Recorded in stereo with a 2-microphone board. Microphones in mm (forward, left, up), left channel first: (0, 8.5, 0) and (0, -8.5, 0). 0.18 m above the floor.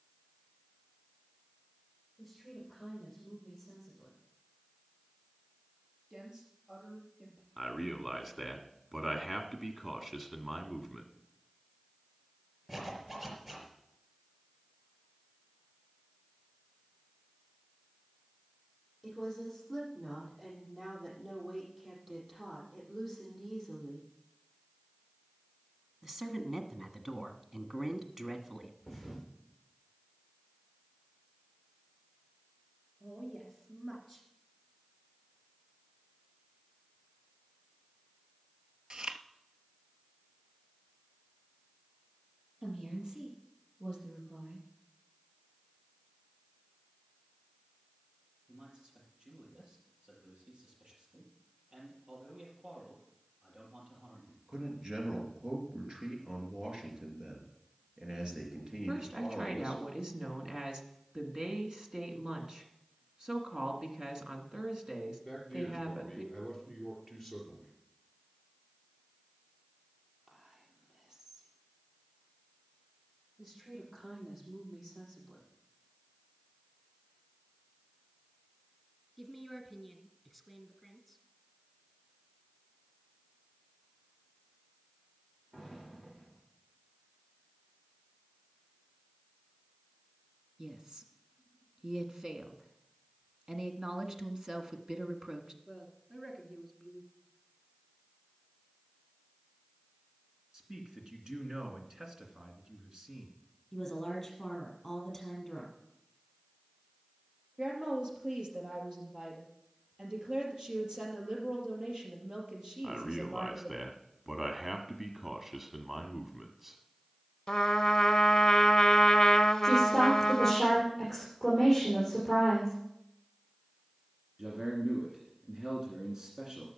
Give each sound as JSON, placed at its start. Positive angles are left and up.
{"t": 2.2, "sound": "a woman speaking", "side_deg": -5, "distance_m": 5.0}
{"t": 6.1, "sound": "a woman speaking", "side_deg": -35, "distance_m": 4.5}
{"t": 7.6, "sound": "a man speaking", "side_deg": -15, "distance_m": 1.6}
{"t": 12.7, "sound": "a zipper", "side_deg": -25, "distance_m": 4.5}
{"t": 19.0, "sound": "a woman speaking", "side_deg": -20, "distance_m": 7.0}
{"t": 26.0, "sound": "a woman speaking", "side_deg": -25, "distance_m": 1.3}
{"t": 28.8, "sound": "a thud", "side_deg": -10, "distance_m": 5.0}
{"t": 33.0, "sound": "a woman speaking", "side_deg": -20, "distance_m": 2.5}
{"t": 38.9, "sound": "chewing", "side_deg": -55, "distance_m": 0.8}
{"t": 42.6, "sound": "a woman speaking", "side_deg": -50, "distance_m": 4.5}
{"t": 48.5, "sound": "a man speaking", "side_deg": -65, "distance_m": 6.0}
{"t": 54.5, "sound": "a man speaking", "side_deg": -65, "distance_m": 3.0}
{"t": 58.9, "sound": "a woman speaking", "side_deg": -50, "distance_m": 2.0}
{"t": 65.2, "sound": "a man speaking", "side_deg": -20, "distance_m": 4.5}
{"t": 70.3, "sound": "whispering", "side_deg": -40, "distance_m": 4.5}
{"t": 73.4, "sound": "a woman speaking", "side_deg": -25, "distance_m": 7.5}
{"t": 79.2, "sound": "a woman speaking", "side_deg": 0, "distance_m": 2.5}
{"t": 85.5, "sound": "an explosion", "side_deg": -25, "distance_m": 7.5}
{"t": 90.6, "sound": "a woman speaking", "side_deg": -45, "distance_m": 1.5}
{"t": 95.7, "sound": "a woman speaking", "side_deg": -25, "distance_m": 2.5}
{"t": 100.5, "sound": "a man speaking", "side_deg": -50, "distance_m": 2.5}
{"t": 103.7, "sound": "a woman speaking", "side_deg": 10, "distance_m": 4.5}
{"t": 107.6, "sound": "a woman speaking", "side_deg": -65, "distance_m": 4.5}
{"t": 112.8, "sound": "a man speaking", "side_deg": -20, "distance_m": 1.1}
{"t": 117.5, "sound": "a trumpet", "side_deg": 40, "distance_m": 0.7}
{"t": 119.6, "sound": "a woman speaking", "side_deg": -10, "distance_m": 4.5}
{"t": 124.4, "sound": "a man speaking", "side_deg": -45, "distance_m": 2.0}